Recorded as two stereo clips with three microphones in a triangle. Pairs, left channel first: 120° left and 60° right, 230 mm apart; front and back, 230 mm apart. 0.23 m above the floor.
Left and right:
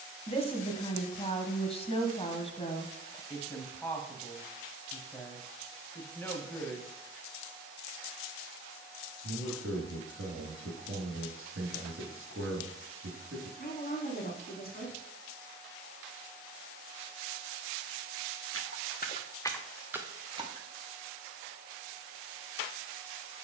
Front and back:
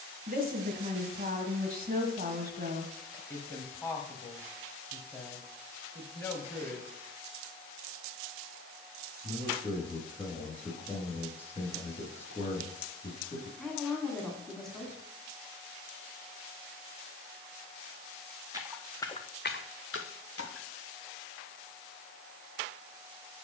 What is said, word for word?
This is the kind of cloud in which snowflowers grow. It's impossible, he said. It's no good. Snowflake clouds are forming Saint Isaac Square. It's pretty. Hang along a little, he whispered.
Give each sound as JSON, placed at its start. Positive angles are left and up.
{"t": 0.3, "sound": "a woman speaking", "azimuth_deg": 170, "distance_m": 1.2}
{"t": 3.3, "sound": "a woman speaking", "azimuth_deg": 55, "distance_m": 1.4}
{"t": 9.2, "sound": "a man speaking", "azimuth_deg": -60, "distance_m": 3.5}
{"t": 13.6, "sound": "a woman speaking", "azimuth_deg": 90, "distance_m": 2.0}
{"t": 18.5, "sound": "footsteps", "azimuth_deg": 105, "distance_m": 1.3}